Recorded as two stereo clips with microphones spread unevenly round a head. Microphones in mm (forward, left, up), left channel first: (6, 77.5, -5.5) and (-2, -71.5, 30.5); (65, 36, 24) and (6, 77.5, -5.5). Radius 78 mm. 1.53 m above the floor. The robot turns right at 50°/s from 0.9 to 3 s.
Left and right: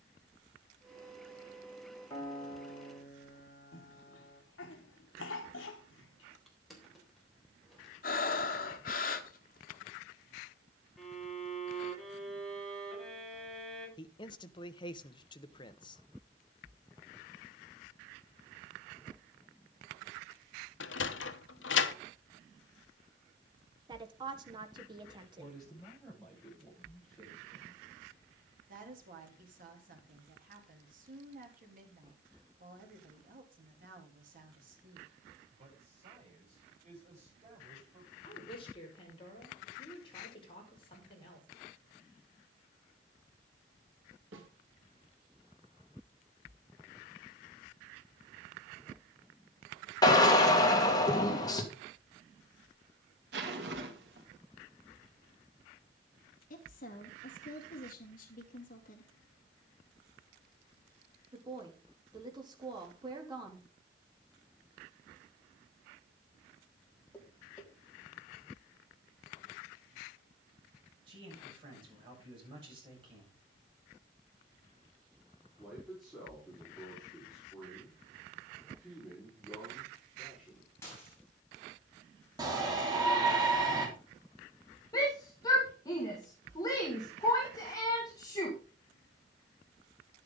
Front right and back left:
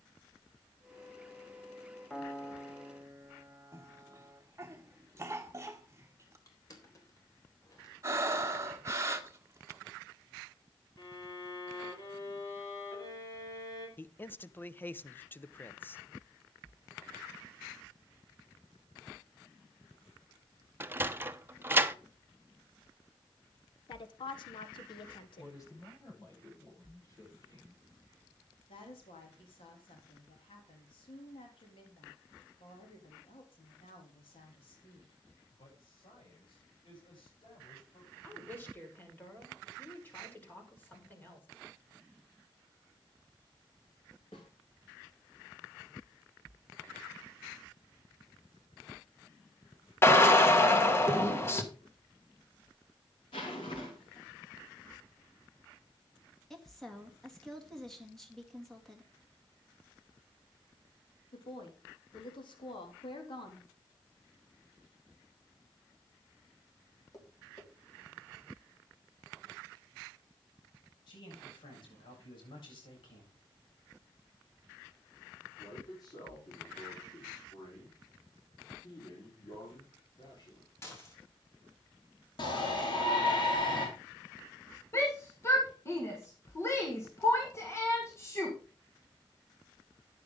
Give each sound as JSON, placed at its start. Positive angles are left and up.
{"t": 2.1, "sound": "a piano", "azimuth_deg": 10, "distance_m": 1.8}
{"t": 3.7, "sound": "a cough", "azimuth_deg": 85, "distance_m": 1.1}
{"t": 6.5, "sound": "crushing", "azimuth_deg": -5, "distance_m": 3.5}
{"t": 8.0, "sound": "breathing", "azimuth_deg": 80, "distance_m": 1.3}
{"t": 11.0, "sound": "a violin", "azimuth_deg": 0, "distance_m": 4.5}
{"t": 14.0, "sound": "a man speaking", "azimuth_deg": 20, "distance_m": 0.8}
{"t": 20.8, "sound": "a sliding door", "azimuth_deg": 80, "distance_m": 0.9}
{"t": 23.9, "sound": "a woman speaking", "azimuth_deg": -30, "distance_m": 1.3}
{"t": 25.4, "sound": "a man speaking", "azimuth_deg": 0, "distance_m": 9.5}
{"t": 28.7, "sound": "a woman speaking", "azimuth_deg": -55, "distance_m": 3.0}
{"t": 35.5, "sound": "a man speaking", "azimuth_deg": -45, "distance_m": 8.5}
{"t": 38.2, "sound": "a woman speaking", "azimuth_deg": 30, "distance_m": 6.0}
{"t": 44.3, "sound": "a snare drum", "azimuth_deg": -90, "distance_m": 3.0}
{"t": 50.0, "sound": "a drill", "azimuth_deg": 20, "distance_m": 2.0}
{"t": 53.3, "sound": "a zipper", "azimuth_deg": -75, "distance_m": 2.5}
{"t": 56.5, "sound": "a woman speaking", "azimuth_deg": 45, "distance_m": 2.0}
{"t": 61.3, "sound": "a woman speaking", "azimuth_deg": -30, "distance_m": 3.0}
{"t": 67.1, "sound": "tapping", "azimuth_deg": 10, "distance_m": 4.5}
{"t": 71.1, "sound": "a man speaking", "azimuth_deg": -35, "distance_m": 8.5}
{"t": 75.6, "sound": "a man speaking", "azimuth_deg": -5, "distance_m": 4.5}
{"t": 80.8, "sound": "dishes clattering", "azimuth_deg": 10, "distance_m": 7.0}
{"t": 82.4, "sound": "a shout", "azimuth_deg": -25, "distance_m": 3.5}
{"t": 84.9, "sound": "a shout", "azimuth_deg": 20, "distance_m": 2.0}